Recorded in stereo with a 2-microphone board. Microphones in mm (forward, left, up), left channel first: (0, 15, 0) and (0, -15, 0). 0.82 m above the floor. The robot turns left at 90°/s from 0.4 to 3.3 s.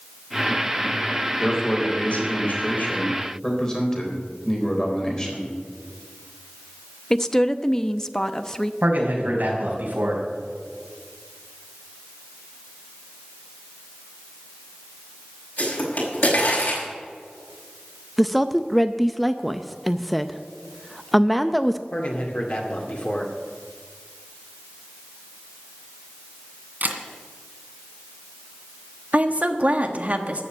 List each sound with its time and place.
1.4 s a man speaking: 165° right, 4 m; by 5.5 s 20° left, 4 m
7.1 s a woman speaking: 15° left (ahead or behind), 0.7 m
8.8 s a man speaking: 75° right (ahead or behind), 4.5 m
15.6 s a pop: 65° left (ahead or behind), 6 m
18.2 s a woman speaking: centre (ahead or behind), 0.5 m
21.9 s a man speaking: 50° left (ahead or behind), 2 m
26.8 s a camera shutter: 75° right (ahead or behind), 2 m
29.1 s a woman speaking: 55° right (ahead or behind), 1.5 m